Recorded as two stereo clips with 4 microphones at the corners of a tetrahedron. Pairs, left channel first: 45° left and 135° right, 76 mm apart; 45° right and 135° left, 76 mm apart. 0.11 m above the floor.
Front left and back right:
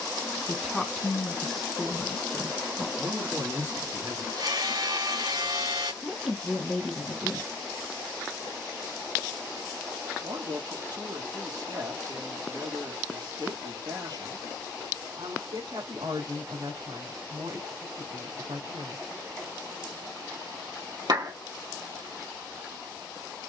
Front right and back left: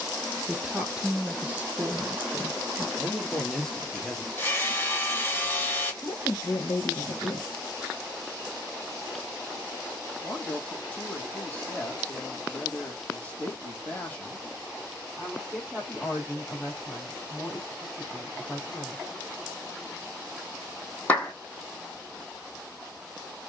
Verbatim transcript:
The top one was a four, I think. Oh, it wasn't four inches if he hasn't. That lady was good. I'll go for two or three sets in rather stately fashion. I will sketch out the origin of our flag more explicitly if I can.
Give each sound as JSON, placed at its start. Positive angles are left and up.
{"t": 0.5, "sound": "a woman speaking", "azimuth_deg": 125, "distance_m": 1.1}
{"t": 3.0, "sound": "a man speaking", "azimuth_deg": -120, "distance_m": 1.8}
{"t": 4.4, "sound": "hammering", "azimuth_deg": -105, "distance_m": 4.5}
{"t": 6.0, "sound": "a woman speaking", "azimuth_deg": -45, "distance_m": 1.7}
{"t": 10.2, "sound": "a man speaking", "azimuth_deg": -115, "distance_m": 3.0}
{"t": 15.2, "sound": "a woman speaking", "azimuth_deg": -135, "distance_m": 4.0}
{"t": 21.1, "sound": "a clap", "azimuth_deg": -115, "distance_m": 2.5}